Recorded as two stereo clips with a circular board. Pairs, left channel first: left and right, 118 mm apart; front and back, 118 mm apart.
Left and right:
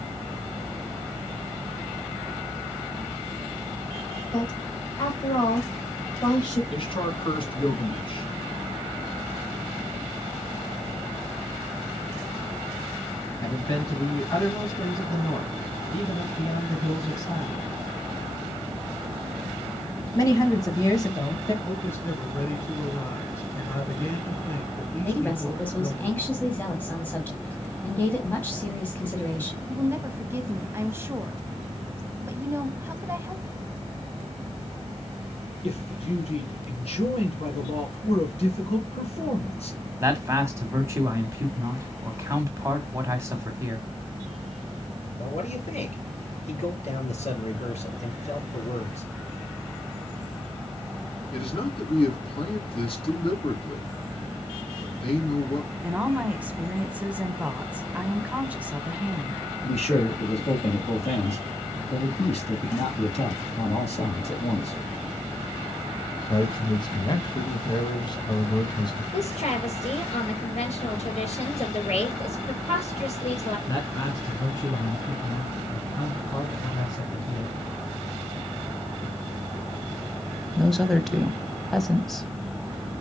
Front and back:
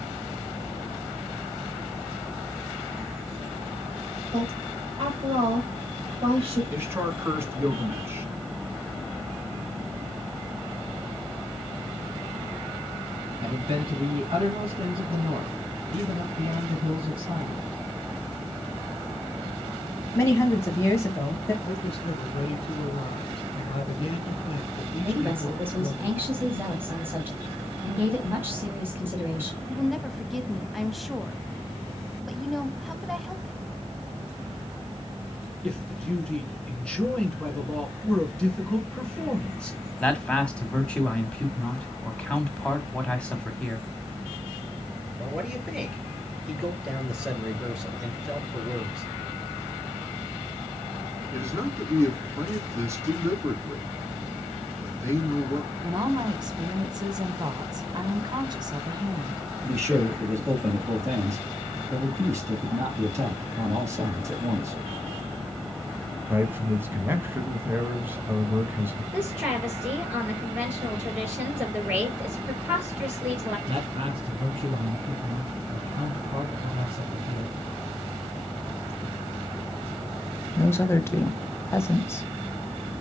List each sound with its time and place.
4.3 s a woman speaking: 140° left, 3.5 m
6.7 s a man speaking: 115° left, 2 m
13.4 s a man speaking: 140° left, 3.5 m
20.1 s a woman speaking: 50° left, 1.4 m
21.6 s a man speaking: 20° left, 1.9 m
25.0 s a woman speaking: 140° left, 1.6 m
29.7 s a woman speaking: 90° right, 0.9 m
35.6 s a man speaking: 80° left, 2.5 m
40.0 s a man speaking: 70° right, 1.6 m
45.2 s a man speaking: 100° left, 3.5 m
51.3 s a man speaking: 120° left, 3 m
55.8 s a woman speaking: 160° right, 1.2 m
59.6 s a man speaking: 115° left, 4.5 m
66.3 s a man speaking: 115° left, 1.3 m
69.1 s a woman speaking: 110° left, 4.5 m
73.7 s a man speaking: 150° left, 3 m
80.6 s a woman speaking: 5° left, 1.0 m